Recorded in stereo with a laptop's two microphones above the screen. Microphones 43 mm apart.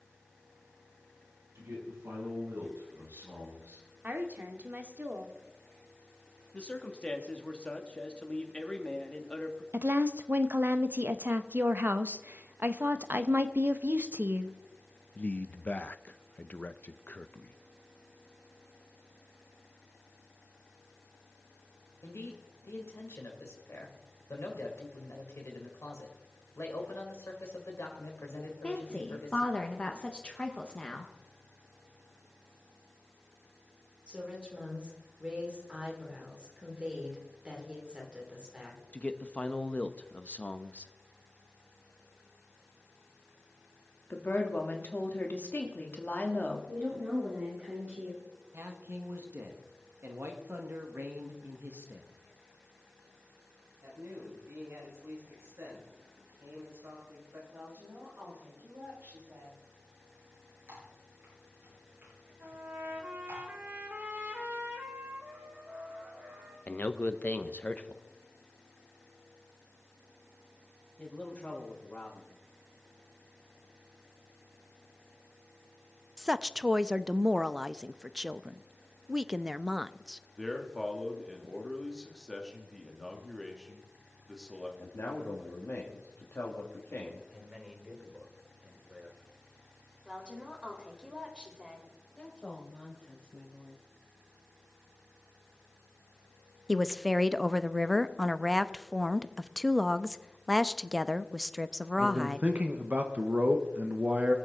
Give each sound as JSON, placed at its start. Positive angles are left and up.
{"t": 1.6, "sound": "a man speaking", "side_deg": -85, "distance_m": 8.0}
{"t": 4.0, "sound": "a woman speaking", "side_deg": -45, "distance_m": 1.9}
{"t": 6.5, "sound": "a man speaking", "side_deg": 25, "distance_m": 1.9}
{"t": 9.7, "sound": "a woman speaking", "side_deg": -45, "distance_m": 0.6}
{"t": 15.2, "sound": "a man speaking", "side_deg": 35, "distance_m": 0.6}
{"t": 22.0, "sound": "a man speaking", "side_deg": 85, "distance_m": 3.5}
{"t": 28.6, "sound": "a woman speaking", "side_deg": 25, "distance_m": 1.0}
{"t": 34.1, "sound": "a woman speaking", "side_deg": -25, "distance_m": 3.0}
{"t": 38.9, "sound": "a man speaking", "side_deg": 30, "distance_m": 0.9}
{"t": 44.1, "sound": "a woman speaking", "side_deg": 40, "distance_m": 1.5}
{"t": 46.7, "sound": "a woman speaking", "side_deg": -45, "distance_m": 2.5}
{"t": 48.5, "sound": "a man speaking", "side_deg": -55, "distance_m": 1.6}
{"t": 53.8, "sound": "a man speaking", "side_deg": -85, "distance_m": 6.5}
{"t": 57.5, "sound": "a woman speaking", "side_deg": -50, "distance_m": 5.5}
{"t": 60.7, "sound": "typing on a keyboard", "side_deg": -70, "distance_m": 7.5}
{"t": 62.4, "sound": "a trumpet", "side_deg": -45, "distance_m": 3.0}
{"t": 66.7, "sound": "a man speaking", "side_deg": 35, "distance_m": 0.8}
{"t": 71.0, "sound": "a man speaking", "side_deg": 30, "distance_m": 4.5}
{"t": 76.2, "sound": "a woman speaking", "side_deg": -15, "distance_m": 0.6}
{"t": 80.4, "sound": "a man speaking", "side_deg": 10, "distance_m": 1.5}
{"t": 84.8, "sound": "a man speaking", "side_deg": 65, "distance_m": 2.0}
{"t": 87.3, "sound": "a man speaking", "side_deg": -25, "distance_m": 4.0}
{"t": 90.0, "sound": "a woman speaking", "side_deg": -20, "distance_m": 4.0}
{"t": 92.2, "sound": "a woman speaking", "side_deg": 20, "distance_m": 4.5}
{"t": 96.7, "sound": "a woman speaking", "side_deg": 5, "distance_m": 0.7}
{"t": 102.0, "sound": "a man speaking", "side_deg": -35, "distance_m": 1.0}